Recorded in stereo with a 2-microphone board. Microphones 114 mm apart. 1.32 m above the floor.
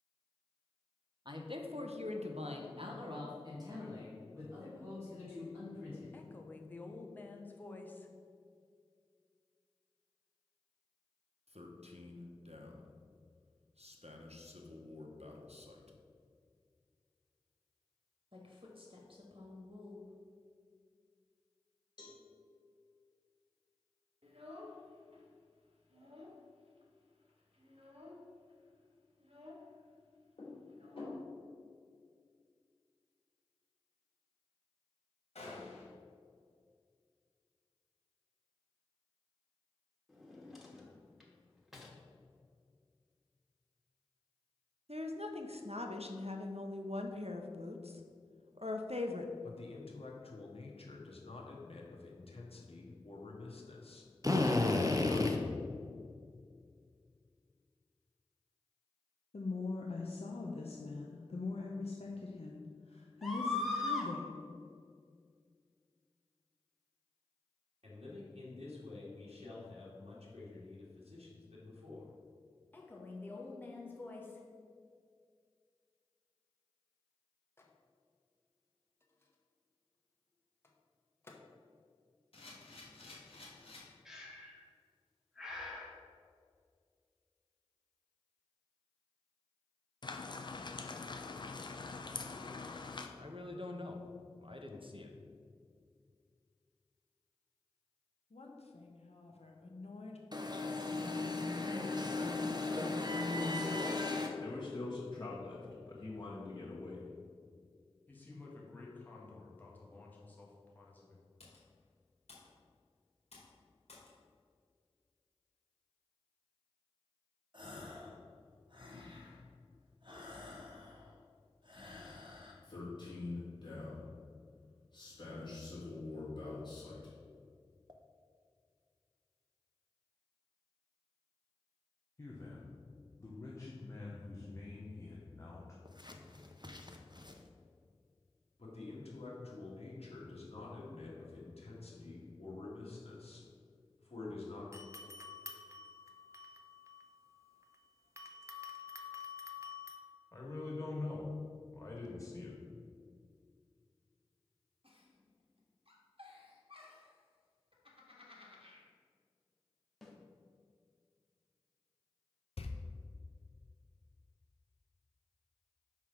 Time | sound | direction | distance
1.2 | a man speaking | 40° right (ahead or behind) | 0.9 m
6.1 | a woman speaking | 15° left (ahead or behind) | 0.8 m
11.5 | a man speaking | 75° right (ahead or behind) | 1.0 m
18.3 | a woman speaking | 60° right (ahead or behind) | 1.2 m
22.0 | a cowbell | 40° left (ahead or behind) | 1.4 m
24.2 | a child speaking | 65° right (ahead or behind) | 1.4 m
30.4 | dishes clattering | 55° left (ahead or behind) | 3 m
35.4 | a gunshot | 75° left (ahead or behind) | 2 m
40.1 | a drawer | centre (ahead or behind) | 1.1 m
44.9 | a woman speaking | 70° right (ahead or behind) | 0.7 m
49.4 | a man speaking | 65° left (ahead or behind) | 1.2 m
54.2 | a drill | 30° right (ahead or behind) | 0.6 m
59.3 | a woman speaking | 65° left (ahead or behind) | 0.7 m
63.2 | a scream | centre (ahead or behind) | 1.6 m
67.8 | a man speaking | 70° right (ahead or behind) | 2 m
72.7 | a woman speaking | 15° left (ahead or behind) | 1.5 m
77.6 | a microwave | 25° left (ahead or behind) | 0.8 m
82.3 | a camera shutter | 60° left (ahead or behind) | 1.9 m
84.0 | breathing | 5° right (ahead or behind) | 1.0 m
90.0 | frying | 45° left (ahead or behind) | 0.5 m
93.2 | a man speaking | 55° right (ahead or behind) | 0.8 m
98.3 | a woman speaking | 75° left (ahead or behind) | 1.1 m
100.3 | an alarm | 40° right (ahead or behind) | 0.6 m
104.4 | a man speaking | 40° left (ahead or behind) | 1.0 m
108.1 | a man speaking | 15° left (ahead or behind) | 1.4 m
111.4 | typing on a keyboard | 70° left (ahead or behind) | 2 m
117.5 | a gasp | 50° right (ahead or behind) | 1.6 m
122.6 | a man speaking | 45° left (ahead or behind) | 2.5 m
127.9 | a pop | 40° right (ahead or behind) | 0.5 m
132.2 | a man speaking | 25° left (ahead or behind) | 0.9 m
135.8 | scissors | 45° right (ahead or behind) | 0.6 m
138.6 | a man speaking | 65° left (ahead or behind) | 2.0 m
144.7 | a doorbell | 25° right (ahead or behind) | 0.6 m
150.3 | a man speaking | 30° left (ahead or behind) | 1.5 m
154.8 | a giggle | 60° right (ahead or behind) | 1.2 m
160.0 | a snare drum | centre (ahead or behind) | 1.2 m
162.6 | a door slam | 65° left (ahead or behind) | 0.6 m